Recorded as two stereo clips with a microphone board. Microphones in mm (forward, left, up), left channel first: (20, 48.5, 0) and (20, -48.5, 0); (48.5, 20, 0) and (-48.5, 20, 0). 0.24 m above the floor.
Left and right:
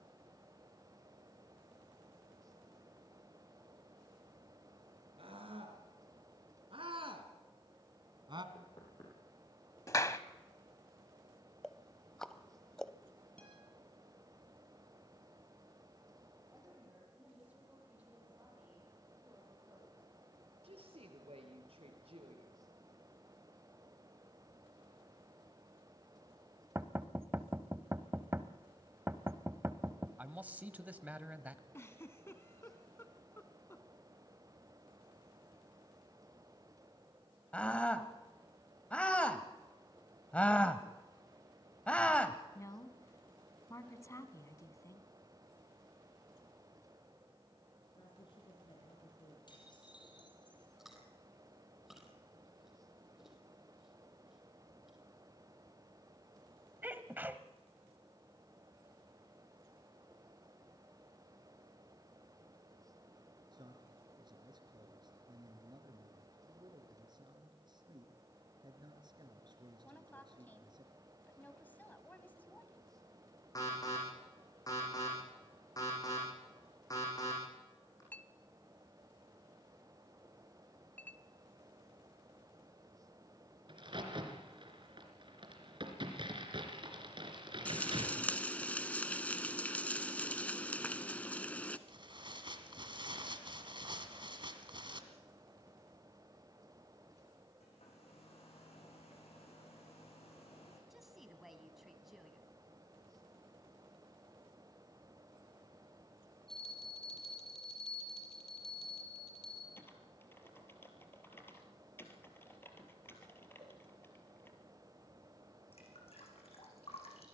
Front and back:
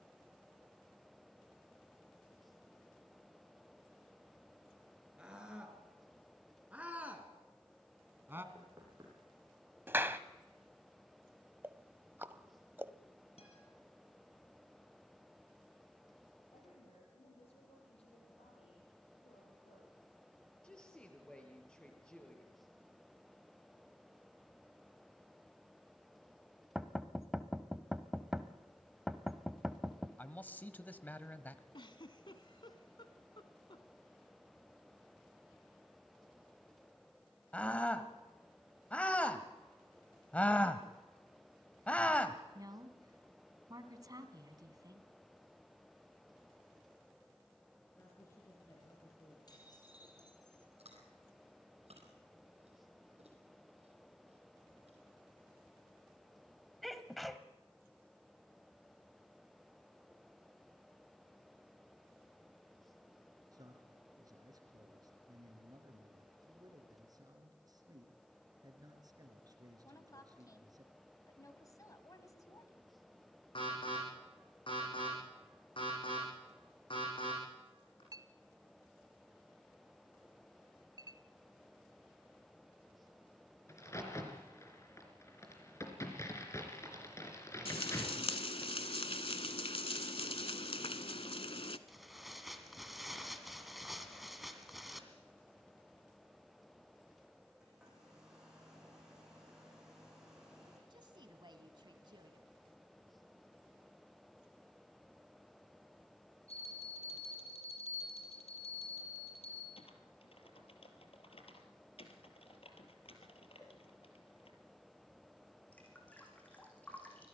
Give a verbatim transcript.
Just see the way you treat Julius. I must see to this matter and that. Ah! Ah! Ah! Ah! No. Margaret's happy, I do think. Jacques, his eyes closed, and in another moment, he rolled in sound sleep, had not scallops raised One o'clock came, but no Priscilla or Missus Morton.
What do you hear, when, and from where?
5.2 s a scream: 100° right, 4.5 m; by 8.4 s 115° right, 2.5 m
8.6 s knocking: 125° left, 6.5 m
9.9 s a clap: 125° left, 1.0 m
11.6 s ticking: 165° left, 0.8 m
13.4 s a guitar: 15° left, 6 m
16.5 s a woman speaking: 15° right, 9.5 m
20.6 s a woman speaking: 80° right, 4.5 m
26.8 s knocking: 100° right, 0.9 m
30.2 s a man speaking: 40° right, 1.0 m
31.7 s a giggle: 30° left, 1.2 m
37.5 s a scream: 45° left, 1.1 m
42.5 s a woman speaking: 140° left, 1.9 m
48.0 s a woman speaking: 60° left, 3 m
49.5 s dishes clattering: 50° left, 5 m
50.8 s chewing: straight behind, 4.5 m
56.8 s a sneeze: 85° right, 1.2 m
63.5 s a man speaking: 130° right, 3.5 m
69.8 s a woman speaking: 30° left, 1.7 m
73.5 s an alarm: 35° left, 9.5 m
78.1 s a clink: 155° left, 0.9 m
83.7 s a crack: 60° right, 3 m
87.7 s frying: 15° left, 0.9 m
91.9 s tearing paper: 90° right, 2 m
97.6 s a hair dryer: 95° left, 5.5 m
100.9 s a woman speaking: 175° right, 1.4 m
106.5 s a bell: 5° left, 6 m
109.8 s typing on a keyboard: 25° left, 2.5 m
113.6 s a cowbell: 50° right, 9.5 m
115.7 s dripping: 75° left, 4.5 m